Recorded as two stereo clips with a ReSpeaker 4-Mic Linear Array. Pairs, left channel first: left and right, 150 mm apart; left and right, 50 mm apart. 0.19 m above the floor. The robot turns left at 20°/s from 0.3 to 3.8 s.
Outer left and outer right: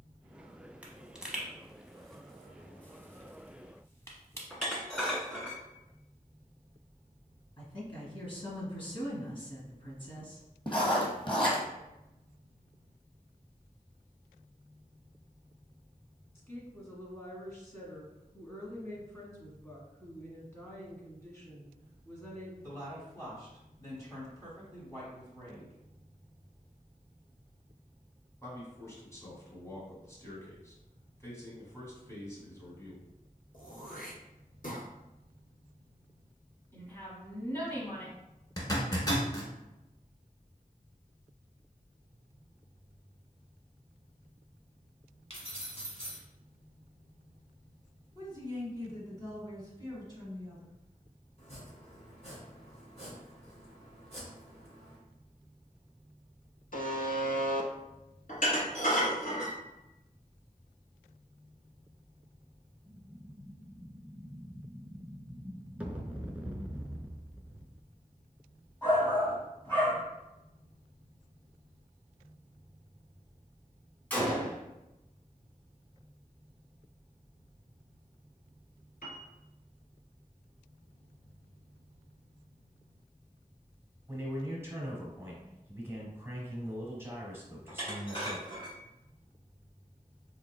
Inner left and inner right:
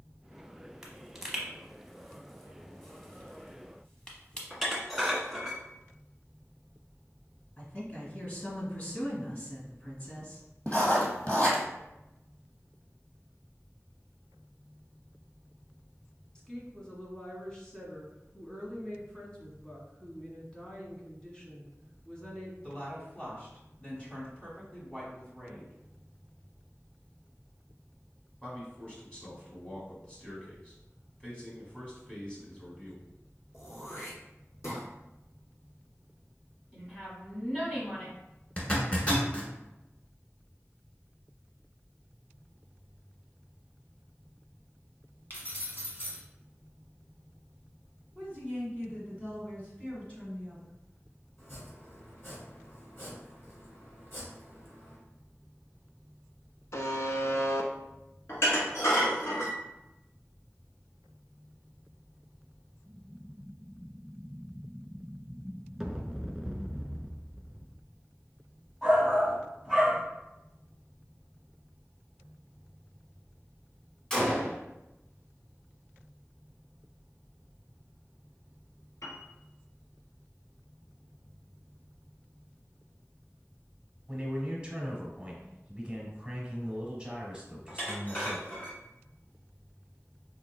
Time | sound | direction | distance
0.8 | a pop | 10° right (ahead or behind) | 0.8 m
4.5 | dishes clattering | 5° left (ahead or behind) | 1.4 m
7.6 | a woman speaking | 35° left (ahead or behind) | 1.7 m
10.7 | writing | 35° left (ahead or behind) | 1.2 m
16.4 | a woman speaking | 20° left (ahead or behind) | 1.6 m
22.6 | a woman speaking | 20° left (ahead or behind) | 1.6 m
28.4 | a man speaking | 20° left (ahead or behind) | 1.4 m
33.5 | throat clearing | 70° left (ahead or behind) | 1.5 m
36.7 | a woman speaking | 15° left (ahead or behind) | 1.2 m
38.6 | a zipper | 25° left (ahead or behind) | 1.2 m
45.3 | keys jangling | 45° left (ahead or behind) | 1.3 m
48.1 | a woman speaking | 30° left (ahead or behind) | 1.7 m
51.4 | chopping | 45° left (ahead or behind) | 1.8 m
56.7 | a buzzer | 65° left (ahead or behind) | 0.5 m
58.3 | dishes clattering | 60° left (ahead or behind) | 1.4 m
62.9 | an explosion | 10° right (ahead or behind) | 0.6 m
68.8 | a shout | 15° left (ahead or behind) | 1.5 m
74.1 | a gunshot | 10° left (ahead or behind) | 1.2 m
79.0 | a piano | 75° left (ahead or behind) | 1.0 m
84.1 | a man speaking | 15° right (ahead or behind) | 1.0 m
87.7 | dishes clattering | 35° left (ahead or behind) | 1.4 m